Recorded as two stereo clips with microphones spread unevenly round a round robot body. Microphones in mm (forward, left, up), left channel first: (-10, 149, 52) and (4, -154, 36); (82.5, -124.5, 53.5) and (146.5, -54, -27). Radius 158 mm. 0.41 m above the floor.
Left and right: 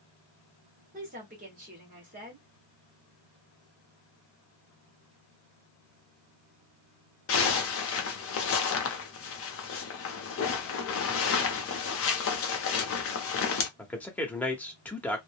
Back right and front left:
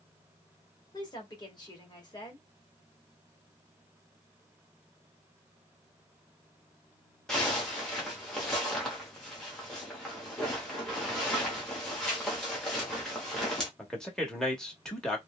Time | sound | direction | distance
0.9 | a woman speaking | 45° right | 1.3 m
7.3 | a zipper | 80° left | 0.7 m
13.8 | a man speaking | 5° left | 1.1 m